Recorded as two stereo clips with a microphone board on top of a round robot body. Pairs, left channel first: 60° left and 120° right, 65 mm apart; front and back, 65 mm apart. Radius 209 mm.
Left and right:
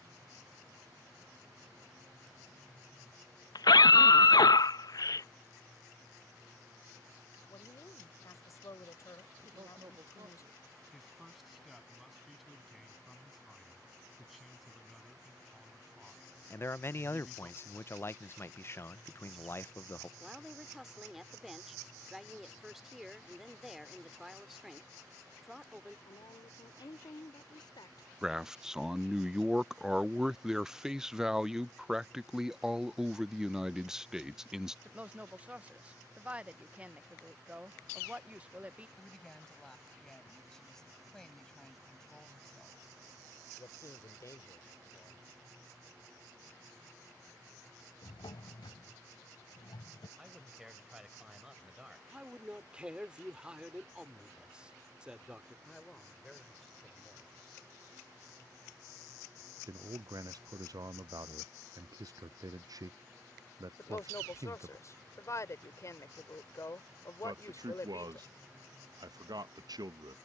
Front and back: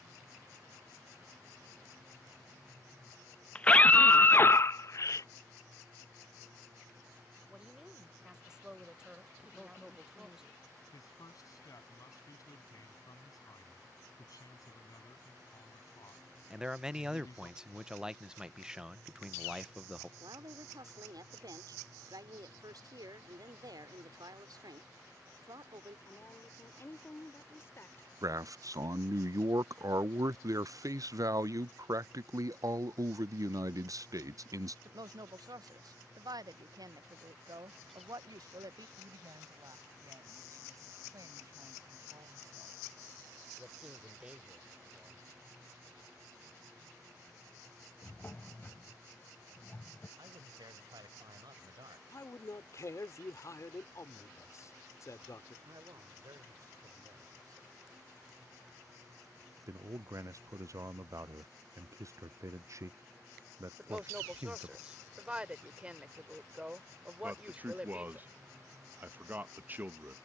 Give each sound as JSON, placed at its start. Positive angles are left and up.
{"t": 3.5, "sound": "a scream", "azimuth_deg": 70}
{"t": 7.5, "sound": "a woman speaking", "azimuth_deg": 100}
{"t": 9.4, "sound": "a woman speaking", "azimuth_deg": -90}
{"t": 10.9, "sound": "a man speaking", "azimuth_deg": -30}
{"t": 16.5, "sound": "a man speaking", "azimuth_deg": 100}
{"t": 20.2, "sound": "a woman speaking", "azimuth_deg": 155}
{"t": 26.1, "sound": "a woman speaking", "azimuth_deg": 55}
{"t": 28.2, "sound": "a man speaking", "azimuth_deg": 160}
{"t": 34.9, "sound": "a woman speaking", "azimuth_deg": 170}
{"t": 39.0, "sound": "a woman speaking", "azimuth_deg": 140}
{"t": 43.6, "sound": "a man speaking", "azimuth_deg": 100}
{"t": 48.0, "sound": "a drawer", "azimuth_deg": 60}
{"t": 50.2, "sound": "a man speaking", "azimuth_deg": 160}
{"t": 52.1, "sound": "a man speaking", "azimuth_deg": -45}
{"t": 55.6, "sound": "a man speaking", "azimuth_deg": 145}
{"t": 59.7, "sound": "a man speaking", "azimuth_deg": -140}
{"t": 63.8, "sound": "a woman speaking", "azimuth_deg": 105}
{"t": 67.2, "sound": "a man speaking", "azimuth_deg": -120}